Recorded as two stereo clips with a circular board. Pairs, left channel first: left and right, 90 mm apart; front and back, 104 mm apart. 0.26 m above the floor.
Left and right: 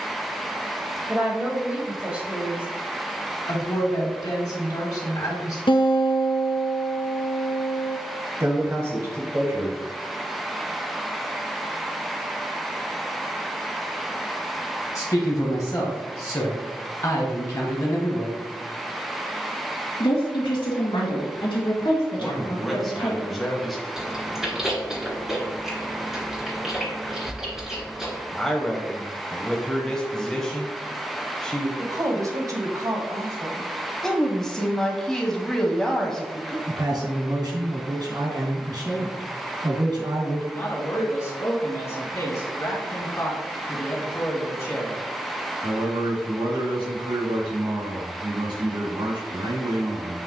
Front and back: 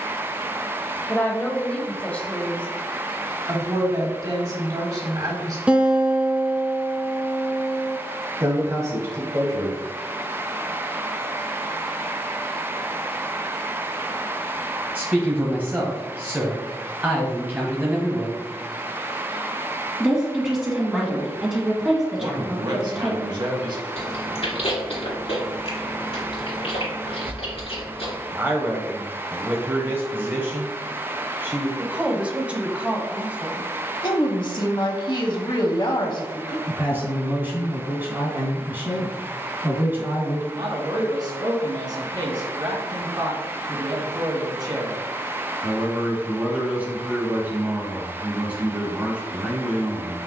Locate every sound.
1.1 s a woman speaking: 45° right, 1.3 m
3.5 s a woman speaking: 130° left, 3 m
5.7 s a guitar: 100° left, 1.0 m
8.4 s a man speaking: 135° right, 1.2 m
14.9 s a man speaking: 115° left, 1.3 m
20.0 s a woman speaking: 100° left, 1.9 m
22.2 s a man speaking: 175° right, 1.4 m
24.0 s chewing: 5° right, 3 m
28.3 s a man speaking: 160° left, 0.9 m
31.8 s a woman speaking: 110° right, 1.3 m
34.0 s a woman speaking: 10° left, 1.5 m
36.7 s a man speaking: 115° right, 3 m
40.5 s a man speaking: 140° left, 2.5 m
45.6 s a man speaking: 105° right, 3 m